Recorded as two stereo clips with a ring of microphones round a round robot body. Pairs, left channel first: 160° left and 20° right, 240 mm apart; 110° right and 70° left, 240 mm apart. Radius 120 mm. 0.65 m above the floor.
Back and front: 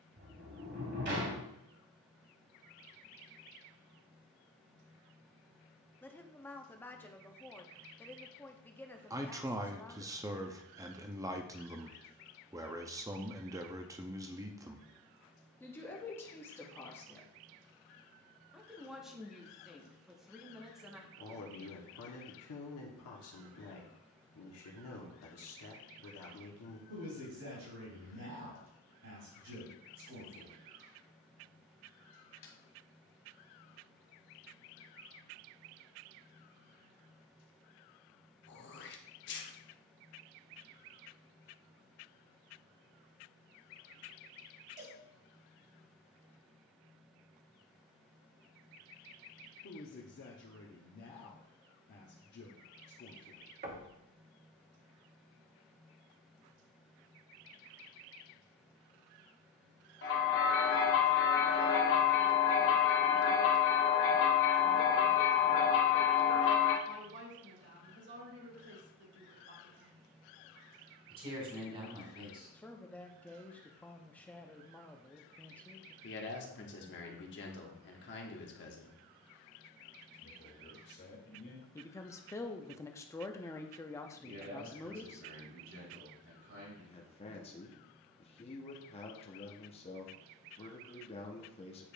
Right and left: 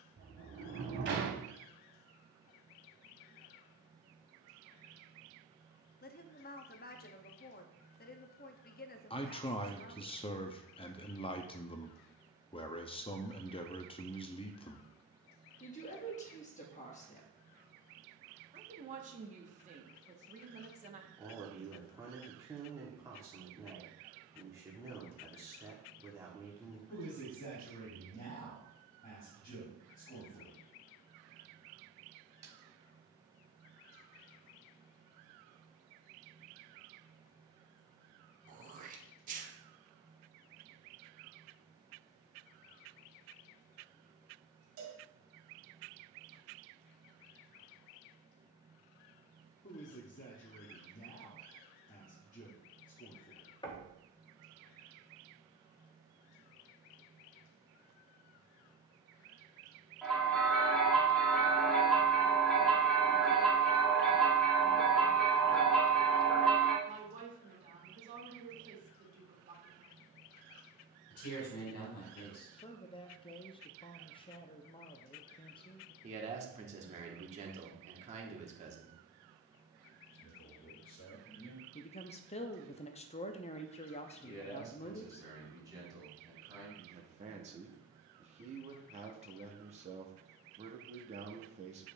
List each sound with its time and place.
0.2 s a sliding door: 25° left, 1.5 m
6.0 s a woman speaking: 125° right, 0.6 m
9.1 s a man speaking: 80° right, 0.5 m
15.6 s a woman speaking: 130° right, 1.2 m
18.5 s a woman speaking: 65° left, 1.0 m
21.2 s a man speaking: 145° left, 1.1 m
26.9 s a man speaking: 45° right, 3.5 m
32.4 s a snare drum: 115° left, 1.5 m
38.5 s throat clearing: 120° left, 0.9 m
44.8 s a cowbell: 35° left, 1.9 m
49.6 s a man speaking: 165° right, 0.9 m
53.6 s knocking: 50° right, 1.0 m
60.0 s a bell: 160° left, 1.8 m
66.8 s a woman speaking: 10° left, 2 m
71.1 s a man speaking: 90° right, 1.8 m
72.5 s a man speaking: 130° right, 0.6 m
76.0 s a man speaking: 125° left, 1.2 m
80.1 s a man speaking: 160° right, 2.5 m
81.8 s a woman speaking: 140° right, 0.5 m
84.2 s a man speaking: 5° right, 3.5 m
86.8 s a man speaking: 110° left, 0.8 m